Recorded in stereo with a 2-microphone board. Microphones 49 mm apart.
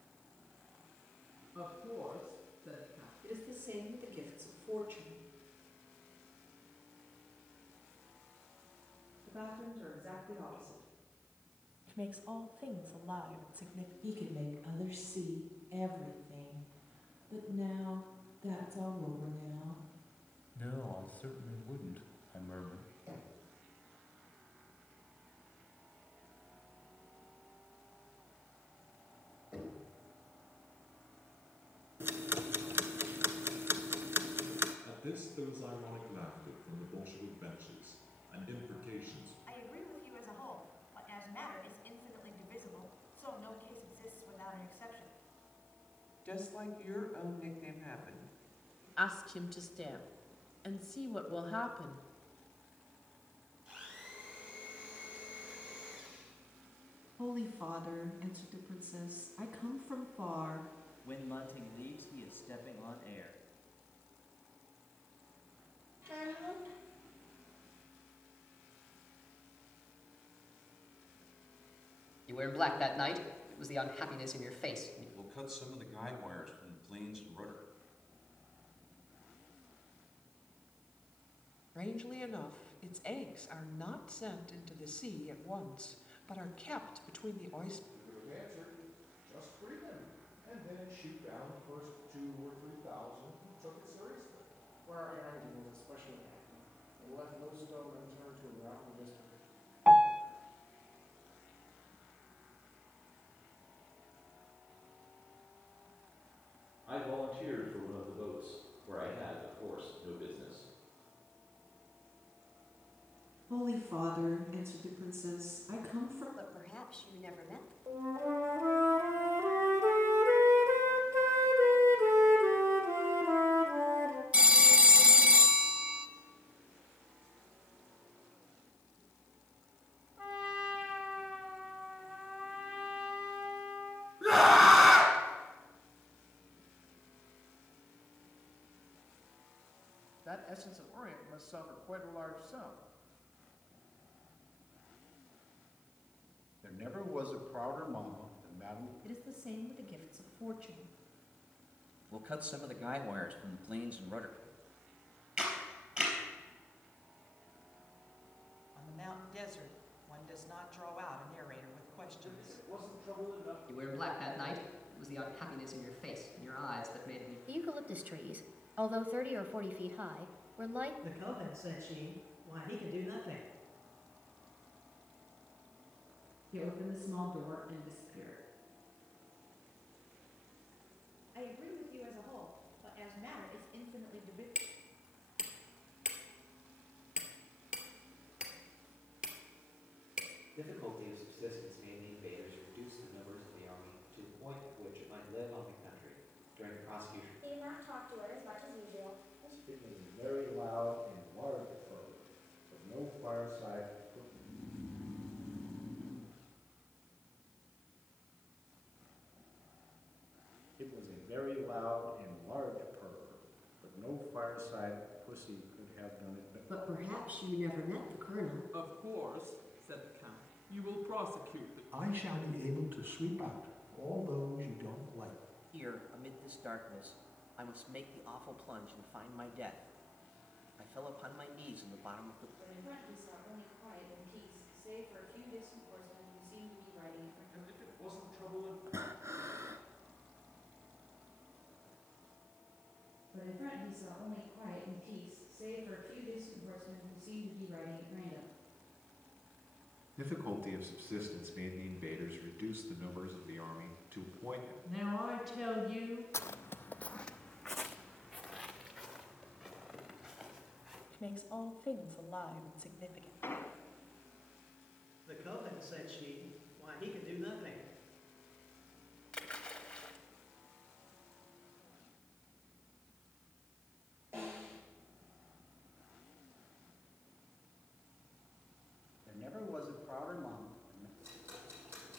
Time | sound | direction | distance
1.6 | a woman speaking | 30° right (ahead or behind) | 3.5 m
3.2 | a woman speaking | 55° right (ahead or behind) | 5 m
9.2 | a woman speaking | 40° right (ahead or behind) | 4 m
11.9 | a woman speaking | 30° right (ahead or behind) | 1.4 m
14.0 | a woman speaking | 70° right (ahead or behind) | 4 m
20.6 | a man speaking | 35° left (ahead or behind) | 1.4 m
23.1 | knocking | 75° right (ahead or behind) | 6.5 m
29.5 | knocking | 20° right (ahead or behind) | 3.5 m
32.0 | ticking | 55° right (ahead or behind) | 0.7 m
34.9 | a man speaking | 45° right (ahead or behind) | 5 m
39.5 | a woman speaking | 40° left (ahead or behind) | 1.9 m
46.2 | a woman speaking | 25° left (ahead or behind) | 2.0 m
49.0 | a woman speaking | 10° left (ahead or behind) | 1.3 m
53.6 | a blender | 25° right (ahead or behind) | 4 m
57.2 | a woman speaking | 30° right (ahead or behind) | 1.7 m
61.0 | a man speaking | 45° left (ahead or behind) | 1.7 m
66.0 | a child speaking | 55° right (ahead or behind) | 4 m
72.3 | a man speaking | 10° left (ahead or behind) | 1.3 m
75.2 | a man speaking | 5° right (ahead or behind) | 2 m
81.8 | a woman speaking | 25° left (ahead or behind) | 1.1 m
87.9 | a man speaking | 75° right (ahead or behind) | 6.5 m
94.9 | a man speaking | 50° right (ahead or behind) | 5.5 m
99.9 | a piano | 25° right (ahead or behind) | 0.5 m
106.9 | a man speaking | 30° right (ahead or behind) | 4 m
113.5 | a woman speaking | 65° right (ahead or behind) | 2.5 m
116.4 | a woman speaking | 15° left (ahead or behind) | 1.8 m
117.9 | a flute | 85° right | 1.8 m
124.3 | a phone ringing | 25° right (ahead or behind) | 0.9 m
130.2 | a trumpet | 20° right (ahead or behind) | 1.6 m
134.2 | a scream | 5° right (ahead or behind) | 3 m
140.2 | a man speaking | 10° right (ahead or behind) | 1.6 m
146.6 | a man speaking | 25° right (ahead or behind) | 1.8 m
149.0 | a woman speaking | 15° right (ahead or behind) | 1.2 m
152.1 | a man speaking | 30° right (ahead or behind) | 1.1 m
155.4 | a camera shutter | 20° right (ahead or behind) | 3.5 m
158.8 | a man speaking | 5° left (ahead or behind) | 1.7 m
162.2 | a man speaking | 35° right (ahead or behind) | 4 m
163.7 | a man speaking | 5° left (ahead or behind) | 1.8 m
167.5 | a woman speaking | 35° right (ahead or behind) | 1.1 m
171.0 | a man speaking | 65° right (ahead or behind) | 2.5 m
176.5 | a woman speaking | 65° right (ahead or behind) | 2.5 m
181.3 | a woman speaking | 55° right (ahead or behind) | 4.5 m
184.6 | hammering | 20° right (ahead or behind) | 2.5 m
190.6 | a man speaking | 60° right (ahead or behind) | 7 m
197.4 | a woman speaking | 60° right (ahead or behind) | 7.5 m
199.7 | a man speaking | 70° right (ahead or behind) | 3.5 m
204.3 | snoring | 15° left (ahead or behind) | 1.0 m
210.8 | a man speaking | 60° right (ahead or behind) | 2.5 m
216.7 | a woman speaking | 35° right (ahead or behind) | 3.5 m
218.7 | a woman speaking | 60° right (ahead or behind) | 2 m
221.9 | a man speaking | 45° right (ahead or behind) | 2.5 m
225.7 | a man speaking | 30° right (ahead or behind) | 1.2 m
232.6 | a woman speaking | 60° right (ahead or behind) | 7 m
237.5 | a man speaking | 20° right (ahead or behind) | 4 m
238.9 | breathing | 80° right | 0.8 m
243.3 | a woman speaking | 70° right (ahead or behind) | 4 m
250.2 | a man speaking | 50° right (ahead or behind) | 2.5 m
254.8 | a woman speaking | 10° right (ahead or behind) | 2 m
256.3 | footsteps | 65° left (ahead or behind) | 0.5 m
261.1 | a woman speaking | 30° left (ahead or behind) | 1.0 m
263.4 | an explosion | 55° left (ahead or behind) | 0.9 m
265.3 | a man speaking | 25° right (ahead or behind) | 4 m
269.3 | a splash | 20° left (ahead or behind) | 1.1 m
274.3 | a snare drum | 55° right (ahead or behind) | 5.5 m
279.3 | a man speaking | 10° right (ahead or behind) | 1.4 m
281.2 | ticking | 55° right (ahead or behind) | 6.5 m